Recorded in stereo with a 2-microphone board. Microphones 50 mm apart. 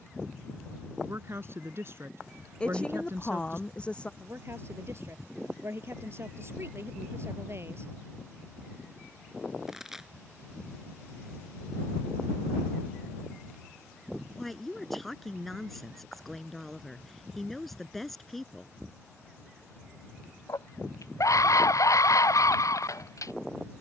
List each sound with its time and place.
1.0 s a woman speaking: 50° right (ahead or behind)
2.6 s a woman speaking: 20° left (ahead or behind)
4.2 s a woman speaking: 50° right (ahead or behind)
9.7 s a pop: 10° right (ahead or behind)
14.3 s a woman speaking: 5° left (ahead or behind)
20.5 s a scream: 85° left